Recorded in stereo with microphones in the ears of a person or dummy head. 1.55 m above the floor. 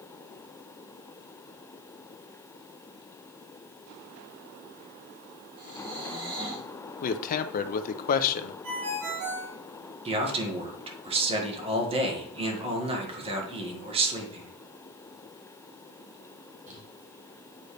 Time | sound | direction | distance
5.6 | snoring | 25° right (ahead or behind) | 2.5 m
7.0 | a man speaking | 40° left (ahead or behind) | 0.6 m
8.6 | a ringtone | 75° right (ahead or behind) | 2.5 m
10.1 | a man speaking | 30° right (ahead or behind) | 1.7 m
16.7 | crumpling | 40° right (ahead or behind) | 1.9 m